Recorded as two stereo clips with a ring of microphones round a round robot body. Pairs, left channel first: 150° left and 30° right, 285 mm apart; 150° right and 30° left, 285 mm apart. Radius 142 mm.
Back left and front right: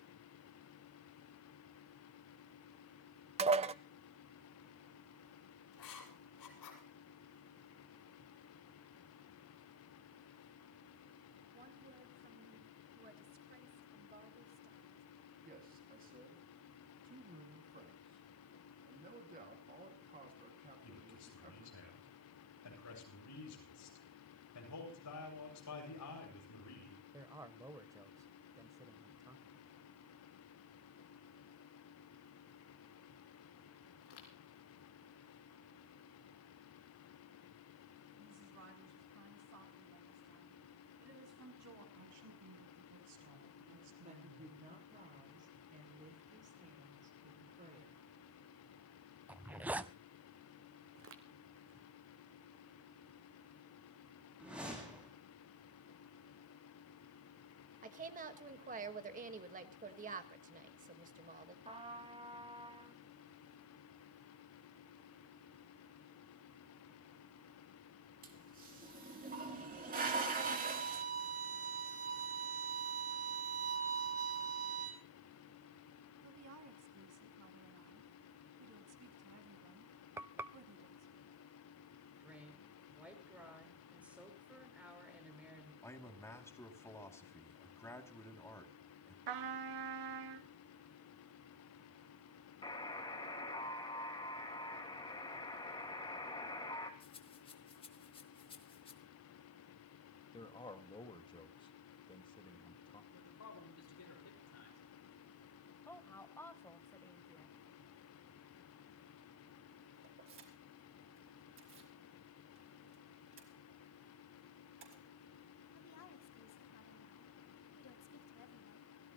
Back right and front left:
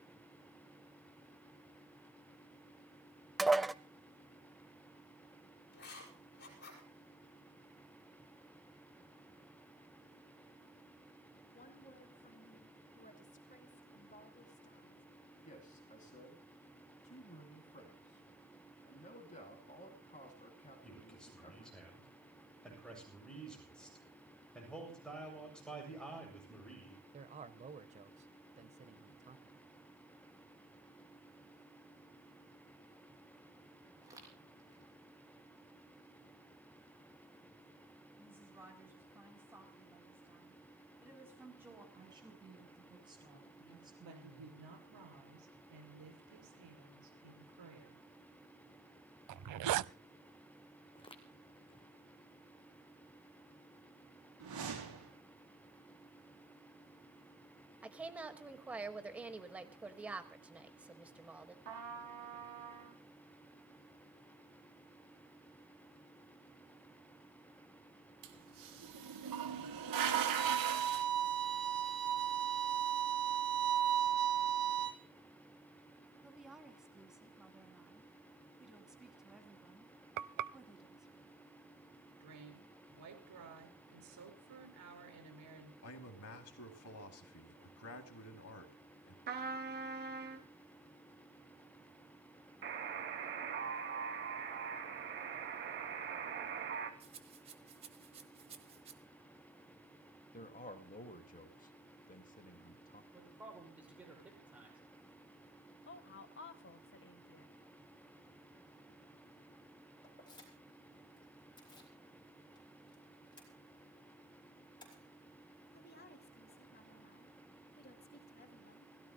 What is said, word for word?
Holds dialogues by the eye with Marie. There are lower jokes than sitting and talking. Missus Rogers was crying softly by this time. It was from George. I shall be at the bookstall, exclaimed he not rise and lift his hands in prayer. I came out to inquire whether Annie would like to go to the opera tonight, said Mister Malden. Well, we are exclusive, Mother and I. We don't speak to everyone. Or they don't speak. Green, wipe dry, and soak for an hour in a mirror. I am a master of philosophy. Graduate in art. Uh... There are lower jokes than sitting on top. But the problem is to get her hypnotized. Oh, how awful, said Andrea.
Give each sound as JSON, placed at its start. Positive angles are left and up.
{"t": 3.4, "sound": "dishes clattering", "azimuth_deg": -60, "distance_m": 0.5}
{"t": 5.7, "sound": "writing", "azimuth_deg": 155, "distance_m": 6.5}
{"t": 11.5, "sound": "a woman speaking", "azimuth_deg": -85, "distance_m": 4.5}
{"t": 15.4, "sound": "a man speaking", "azimuth_deg": -85, "distance_m": 2.5}
{"t": 20.8, "sound": "a man speaking", "azimuth_deg": 125, "distance_m": 8.5}
{"t": 27.1, "sound": "a man speaking", "azimuth_deg": 30, "distance_m": 1.1}
{"t": 34.0, "sound": "footsteps", "azimuth_deg": 110, "distance_m": 6.0}
{"t": 38.2, "sound": "a woman speaking", "azimuth_deg": -50, "distance_m": 3.0}
{"t": 42.0, "sound": "a woman speaking", "azimuth_deg": -45, "distance_m": 8.5}
{"t": 44.0, "sound": "a woman speaking", "azimuth_deg": 35, "distance_m": 6.0}
{"t": 49.3, "sound": "a zipper", "azimuth_deg": 55, "distance_m": 0.6}
{"t": 51.0, "sound": "footsteps", "azimuth_deg": -75, "distance_m": 1.5}
{"t": 54.4, "sound": "a whoosh", "azimuth_deg": 55, "distance_m": 6.0}
{"t": 57.8, "sound": "a woman speaking", "azimuth_deg": -50, "distance_m": 1.4}
{"t": 61.6, "sound": "a trumpet", "azimuth_deg": 40, "distance_m": 7.0}
{"t": 68.2, "sound": "a toilet flushing", "azimuth_deg": 30, "distance_m": 3.0}
{"t": 70.4, "sound": "a violin", "azimuth_deg": 20, "distance_m": 6.0}
{"t": 76.2, "sound": "a woman speaking", "azimuth_deg": -60, "distance_m": 3.0}
{"t": 80.2, "sound": "frying", "azimuth_deg": 50, "distance_m": 0.6}
{"t": 82.2, "sound": "a woman speaking", "azimuth_deg": 55, "distance_m": 5.0}
{"t": 85.8, "sound": "a man speaking", "azimuth_deg": -130, "distance_m": 2.5}
{"t": 89.3, "sound": "a trumpet", "azimuth_deg": -30, "distance_m": 1.6}
{"t": 92.6, "sound": "a buzzer", "azimuth_deg": 75, "distance_m": 2.5}
{"t": 97.0, "sound": "a rattle", "azimuth_deg": 90, "distance_m": 1.6}
{"t": 100.3, "sound": "a man speaking", "azimuth_deg": -160, "distance_m": 1.5}
{"t": 103.1, "sound": "a man speaking", "azimuth_deg": 115, "distance_m": 7.0}
{"t": 105.9, "sound": "a woman speaking", "azimuth_deg": -130, "distance_m": 1.3}
{"t": 110.0, "sound": "keys jangling", "azimuth_deg": -75, "distance_m": 5.0}
{"t": 115.7, "sound": "a woman speaking", "azimuth_deg": 160, "distance_m": 2.0}